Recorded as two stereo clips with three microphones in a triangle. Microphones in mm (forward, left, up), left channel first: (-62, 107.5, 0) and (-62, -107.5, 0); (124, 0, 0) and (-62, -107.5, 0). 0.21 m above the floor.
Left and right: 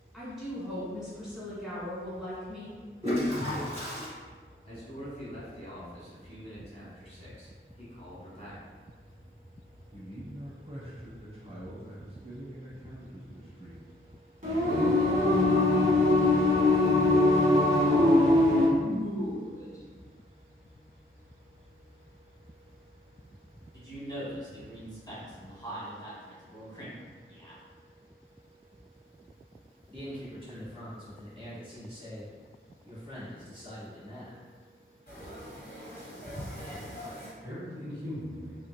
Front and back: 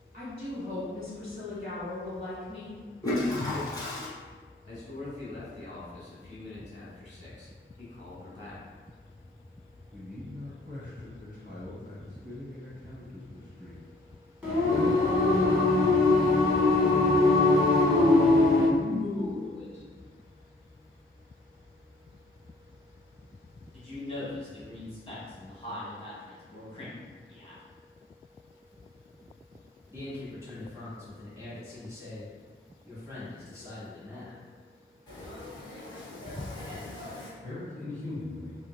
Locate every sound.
0.1 s a woman speaking: 175° left, 1.5 m
3.0 s a toilet flushing: 40° right, 1.2 m
4.7 s a man speaking: 60° left, 1.5 m
9.9 s a man speaking: 145° right, 1.5 m
14.4 s singing: 70° right, 1.4 m
18.8 s a woman speaking: 30° left, 1.3 m
23.7 s a man speaking: 45° left, 1.6 m
29.9 s a man speaking: 90° right, 1.6 m
35.1 s frying: 90° left, 1.8 m
37.4 s a man speaking: 50° right, 1.6 m